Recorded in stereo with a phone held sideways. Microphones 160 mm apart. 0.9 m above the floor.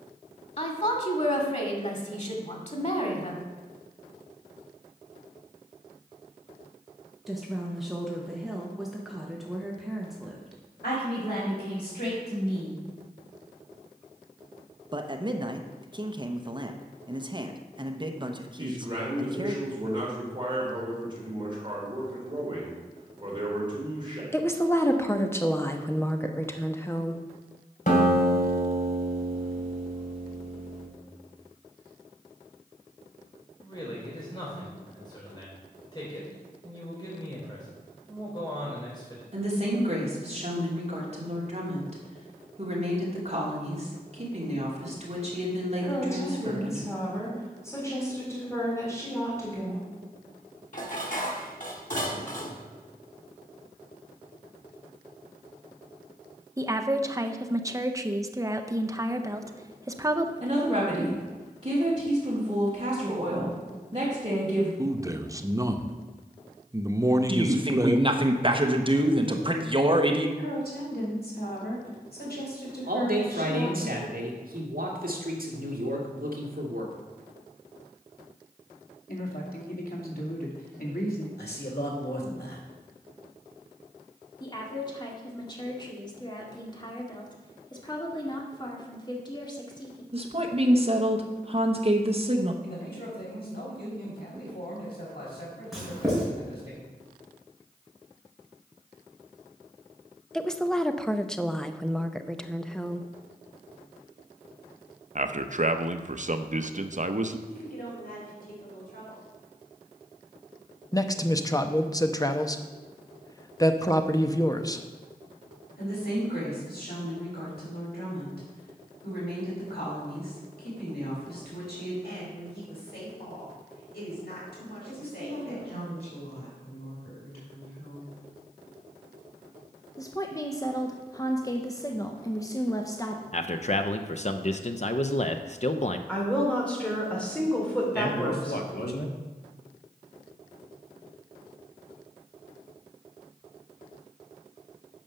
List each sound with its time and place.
0.6 s a woman speaking: 45° left (ahead or behind), 2.0 m
7.3 s a woman speaking: centre (ahead or behind), 1.1 m
10.8 s a woman speaking: 80° left, 5 m
14.9 s a man speaking: 30° right (ahead or behind), 0.8 m
18.6 s a man speaking: 30° right (ahead or behind), 3.5 m
24.3 s a woman speaking: 15° left (ahead or behind), 0.9 m
27.9 s a guitar: 55° left (ahead or behind), 2.5 m
33.6 s a man speaking: 25° left (ahead or behind), 4 m
39.3 s a woman speaking: 40° right (ahead or behind), 3 m
45.8 s a woman speaking: 15° left (ahead or behind), 4 m
50.7 s dishes clattering: 55° left (ahead or behind), 1.5 m
56.6 s a woman speaking: 20° right (ahead or behind), 0.7 m
60.4 s a woman speaking: 30° right (ahead or behind), 3 m
64.8 s a man speaking: 20° right (ahead or behind), 0.7 m
67.3 s a man speaking: 30° right (ahead or behind), 1.0 m
70.4 s a woman speaking: 80° left, 3.5 m
72.9 s a man speaking: 65° right (ahead or behind), 2 m
79.1 s a man speaking: 65° left (ahead or behind), 2.5 m
81.4 s a man speaking: 85° left, 2.5 m
84.4 s a woman speaking: 25° left (ahead or behind), 1.9 m
90.1 s a woman speaking: 40° right (ahead or behind), 0.9 m
92.6 s a man speaking: 80° left, 4.5 m
95.7 s writing: centre (ahead or behind), 4 m
100.3 s a woman speaking: 5° left (ahead or behind), 0.6 m
105.2 s a man speaking: 50° right (ahead or behind), 0.6 m
107.5 s a woman speaking: 60° left (ahead or behind), 5 m
110.9 s a man speaking: 20° left (ahead or behind), 0.7 m
115.8 s a woman speaking: 80° left, 5 m
122.0 s a woman speaking: 75° left (ahead or behind), 4.5 m
124.8 s a woman speaking: 75° left (ahead or behind), 5.5 m
130.0 s a woman speaking: 20° left (ahead or behind), 0.8 m
133.3 s a man speaking: 45° left (ahead or behind), 0.5 m
136.1 s a woman speaking: 10° left (ahead or behind), 3 m
137.9 s a man speaking: 80° left, 1.5 m